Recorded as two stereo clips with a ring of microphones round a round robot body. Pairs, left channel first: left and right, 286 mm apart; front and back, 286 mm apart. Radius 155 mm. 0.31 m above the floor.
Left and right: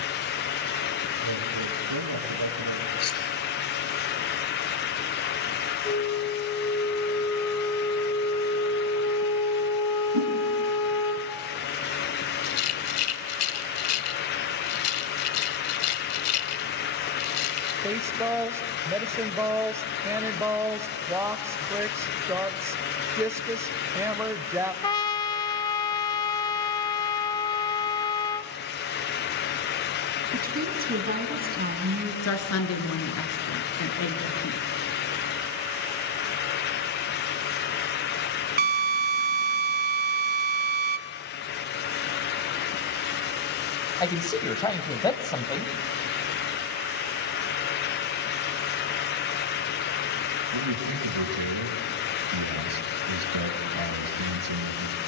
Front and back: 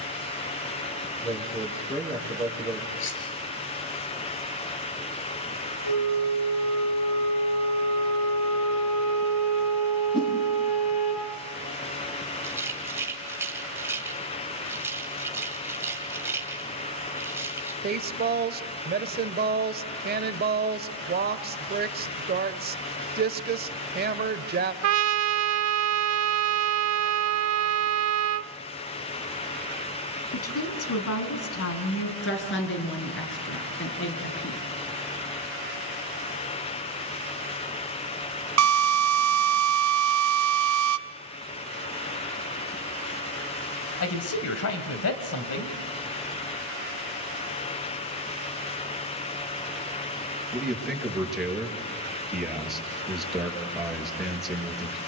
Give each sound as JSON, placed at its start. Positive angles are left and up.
{"t": 1.2, "sound": "a man speaking", "azimuth_deg": -80, "distance_m": 6.5}
{"t": 3.0, "sound": "cutlery clinking", "azimuth_deg": 55, "distance_m": 3.0}
{"t": 5.8, "sound": "a flute", "azimuth_deg": 15, "distance_m": 4.5}
{"t": 10.1, "sound": "a whoosh", "azimuth_deg": -75, "distance_m": 7.5}
{"t": 12.4, "sound": "a rattle", "azimuth_deg": 100, "distance_m": 1.3}
{"t": 17.8, "sound": "a woman speaking", "azimuth_deg": -165, "distance_m": 1.1}
{"t": 24.8, "sound": "a trumpet", "azimuth_deg": 165, "distance_m": 0.7}
{"t": 30.3, "sound": "a woman speaking", "azimuth_deg": -35, "distance_m": 3.5}
{"t": 32.2, "sound": "a woman speaking", "azimuth_deg": 55, "distance_m": 4.0}
{"t": 38.6, "sound": "a drill", "azimuth_deg": -150, "distance_m": 1.0}
{"t": 44.0, "sound": "a man speaking", "azimuth_deg": 15, "distance_m": 2.0}
{"t": 50.5, "sound": "a man speaking", "azimuth_deg": -90, "distance_m": 6.0}